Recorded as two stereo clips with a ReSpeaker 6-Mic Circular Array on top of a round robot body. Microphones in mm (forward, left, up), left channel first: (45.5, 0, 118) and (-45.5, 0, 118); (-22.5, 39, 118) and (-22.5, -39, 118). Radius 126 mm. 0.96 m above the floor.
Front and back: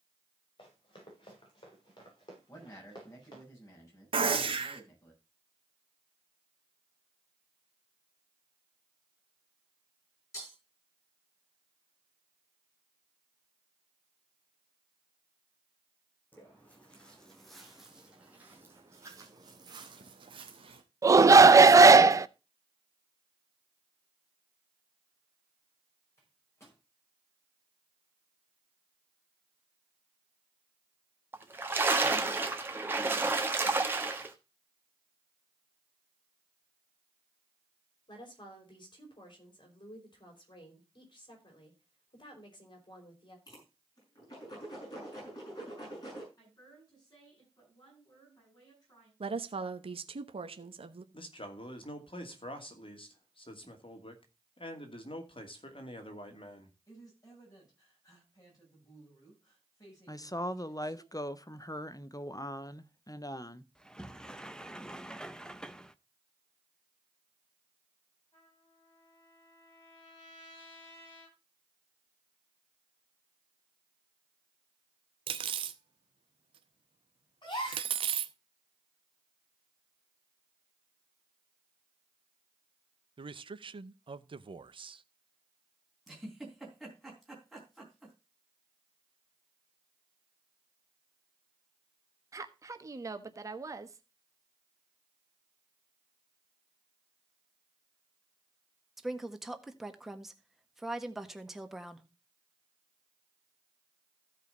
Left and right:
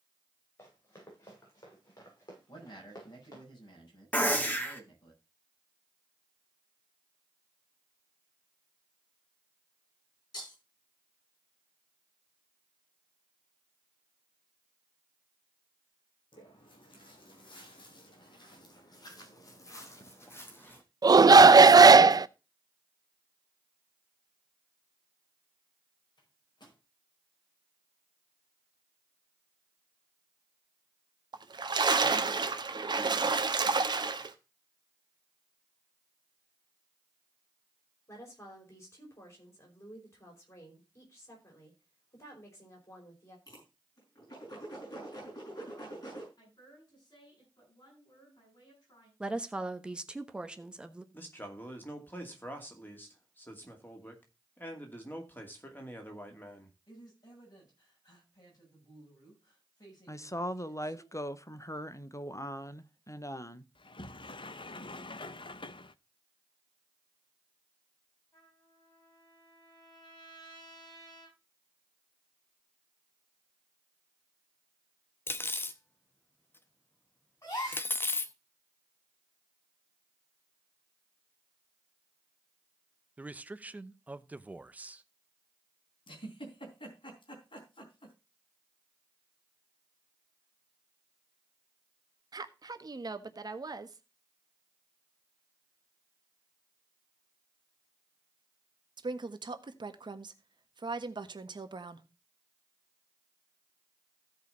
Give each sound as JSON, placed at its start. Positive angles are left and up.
{"t": 0.6, "sound": "running footsteps", "azimuth_deg": 35, "distance_m": 6.5}
{"t": 2.5, "sound": "a man speaking", "azimuth_deg": 55, "distance_m": 6.5}
{"t": 4.1, "sound": "a gunshot", "azimuth_deg": 160, "distance_m": 2.5}
{"t": 10.3, "sound": "breaking glass", "azimuth_deg": 55, "distance_m": 9.5}
{"t": 16.3, "sound": "footsteps", "azimuth_deg": 70, "distance_m": 2.0}
{"t": 21.0, "sound": "a shout", "azimuth_deg": -125, "distance_m": 0.7}
{"t": 26.2, "sound": "a microwave", "azimuth_deg": 60, "distance_m": 5.5}
{"t": 31.3, "sound": "a splash", "azimuth_deg": -110, "distance_m": 1.4}
{"t": 38.1, "sound": "a woman speaking", "azimuth_deg": 35, "distance_m": 5.0}
{"t": 43.5, "sound": "a whoosh", "azimuth_deg": 45, "distance_m": 6.5}
{"t": 46.4, "sound": "a woman speaking", "azimuth_deg": 50, "distance_m": 9.0}
{"t": 49.2, "sound": "a woman speaking", "azimuth_deg": -170, "distance_m": 1.2}
{"t": 51.1, "sound": "a man speaking", "azimuth_deg": 25, "distance_m": 2.5}
{"t": 56.9, "sound": "a woman speaking", "azimuth_deg": 50, "distance_m": 8.0}
{"t": 60.1, "sound": "a woman speaking", "azimuth_deg": 45, "distance_m": 0.9}
{"t": 63.8, "sound": "a sliding door", "azimuth_deg": 80, "distance_m": 0.5}
{"t": 68.3, "sound": "a trumpet", "azimuth_deg": 50, "distance_m": 9.5}
{"t": 75.3, "sound": "cutlery clinking", "azimuth_deg": 150, "distance_m": 0.6}
{"t": 77.4, "sound": "a gasp", "azimuth_deg": 40, "distance_m": 9.0}
{"t": 83.2, "sound": "a man speaking", "azimuth_deg": -160, "distance_m": 0.9}
{"t": 86.1, "sound": "a giggle", "azimuth_deg": 90, "distance_m": 3.5}
{"t": 92.3, "sound": "a woman speaking", "azimuth_deg": -125, "distance_m": 1.4}
{"t": 99.0, "sound": "a woman speaking", "azimuth_deg": -95, "distance_m": 1.5}